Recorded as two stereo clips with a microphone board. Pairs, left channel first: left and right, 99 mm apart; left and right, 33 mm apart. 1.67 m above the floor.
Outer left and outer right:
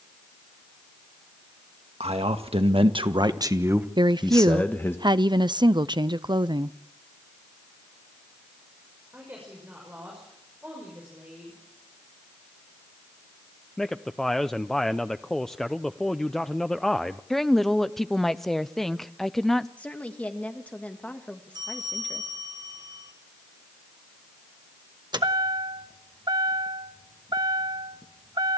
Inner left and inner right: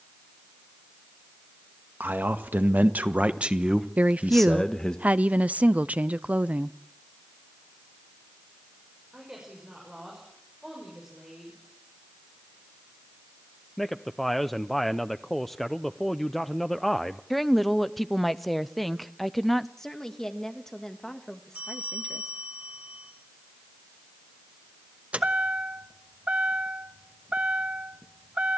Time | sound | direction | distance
2.0 | a man speaking | 75° right (ahead or behind) | 2.0 m
4.0 | a woman speaking | 45° right (ahead or behind) | 0.7 m
9.1 | a woman speaking | 15° right (ahead or behind) | 6.5 m
13.8 | a man speaking | 5° left (ahead or behind) | 0.6 m
17.3 | a woman speaking | 5° left (ahead or behind) | 0.7 m
19.8 | a woman speaking | 15° left (ahead or behind) | 2 m
21.5 | a bell | 40° right (ahead or behind) | 9.5 m
25.1 | a chime | 45° right (ahead or behind) | 1.1 m